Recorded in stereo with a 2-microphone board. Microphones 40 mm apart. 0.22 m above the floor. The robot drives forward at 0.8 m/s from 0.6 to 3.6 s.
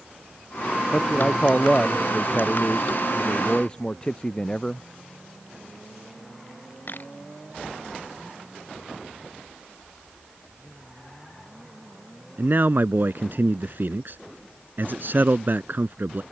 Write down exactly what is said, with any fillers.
That's what I call love, said Chatterloo, with a voice more tipsy than ever. And now, my boy, continued the Phoenix, as it settled back comfortably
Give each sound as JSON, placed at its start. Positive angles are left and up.
{"t": 0.9, "sound": "a man speaking", "side_deg": 25}
{"t": 6.9, "sound": "a camera shutter", "side_deg": 55}
{"t": 12.4, "sound": "a man speaking", "side_deg": -55}